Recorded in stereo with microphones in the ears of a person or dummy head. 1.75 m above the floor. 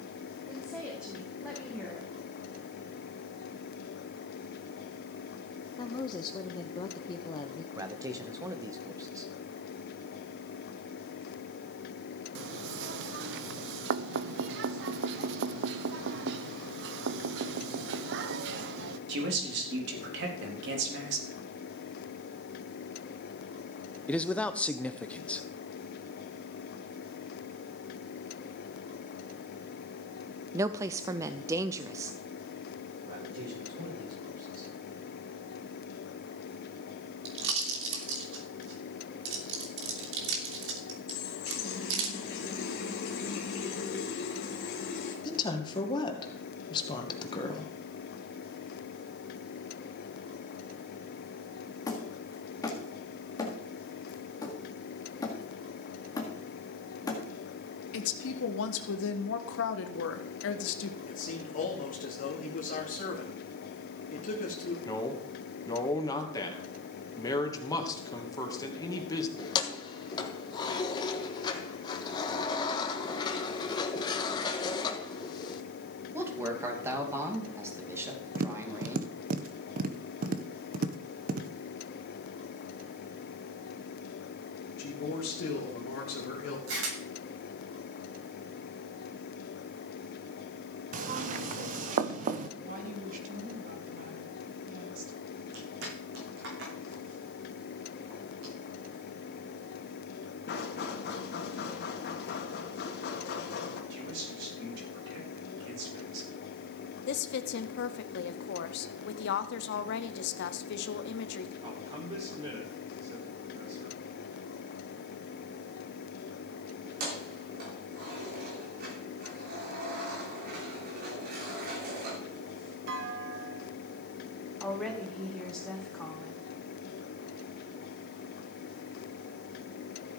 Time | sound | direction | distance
0.5 | a woman speaking | 5° right (ahead or behind) | 1.9 m
5.8 | a woman speaking | 25° left (ahead or behind) | 0.8 m
7.8 | a man speaking | 20° right (ahead or behind) | 0.9 m
12.3 | knocking | 60° right (ahead or behind) | 0.7 m
19.1 | a man speaking | 65° right (ahead or behind) | 3.5 m
24.1 | a man speaking | 5° left (ahead or behind) | 0.8 m
30.5 | a woman speaking | 20° right (ahead or behind) | 0.5 m
33.0 | a man speaking | 50° right (ahead or behind) | 7.5 m
37.2 | a pop | 70° right (ahead or behind) | 3 m
41.1 | a running tap | 55° left (ahead or behind) | 2.0 m
45.2 | a woman speaking | 25° left (ahead or behind) | 2 m
51.9 | hammering | 20° left (ahead or behind) | 1.8 m
57.9 | a woman speaking | 75° left (ahead or behind) | 1.4 m
61.0 | a man speaking | 45° left (ahead or behind) | 2.5 m
64.8 | a man speaking | 25° left (ahead or behind) | 2 m
69.4 | keys jangling | 25° left (ahead or behind) | 1.3 m
76.1 | a man speaking | 15° right (ahead or behind) | 2.5 m
78.3 | tapping | 50° right (ahead or behind) | 1.2 m
84.8 | a man speaking | 55° left (ahead or behind) | 2.5 m
86.7 | a camera shutter | 80° right | 7 m
90.9 | knocking | 50° right (ahead or behind) | 0.9 m
92.6 | a woman speaking | 50° right (ahead or behind) | 3 m
95.5 | footsteps | 75° right (ahead or behind) | 6 m
100.5 | knocking | 65° left (ahead or behind) | 2 m
103.9 | a man speaking | 70° right (ahead or behind) | 5 m
107.1 | a woman speaking | 60° left (ahead or behind) | 0.8 m
111.6 | a man speaking | 35° right (ahead or behind) | 5.5 m
116.8 | keys jangling | 55° right (ahead or behind) | 3 m
122.9 | a clunk | 75° right (ahead or behind) | 1.3 m
124.6 | a woman speaking | 5° left (ahead or behind) | 2.5 m